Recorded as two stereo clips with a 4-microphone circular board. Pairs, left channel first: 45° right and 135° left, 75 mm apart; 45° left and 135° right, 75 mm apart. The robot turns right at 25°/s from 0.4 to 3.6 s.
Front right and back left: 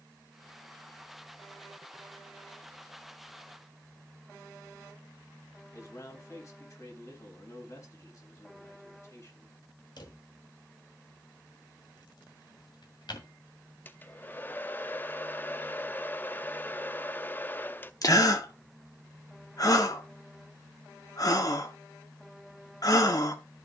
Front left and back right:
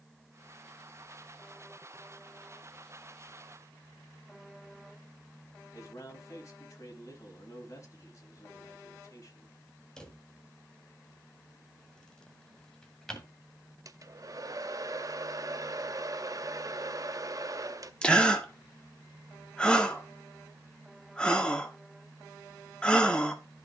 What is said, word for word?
His round face betrayed little or no vestiges of his early reputation.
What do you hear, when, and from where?
5.7 s a man speaking: straight ahead, 4 m
10.0 s a drawer: 35° right, 2 m
13.8 s a hair dryer: 105° right, 0.6 m
18.0 s a gasp: 30° right, 1.6 m